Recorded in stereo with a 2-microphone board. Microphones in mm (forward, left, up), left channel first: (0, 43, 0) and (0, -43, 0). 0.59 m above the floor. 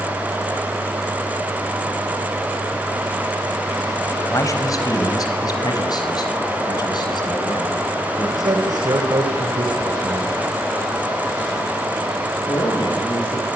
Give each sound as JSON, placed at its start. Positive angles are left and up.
{"t": 4.3, "sound": "a man speaking", "side_deg": 40, "distance_m": 4.0}
{"t": 8.4, "sound": "a man speaking", "side_deg": -55, "distance_m": 3.0}
{"t": 12.5, "sound": "a man speaking", "side_deg": 55, "distance_m": 9.5}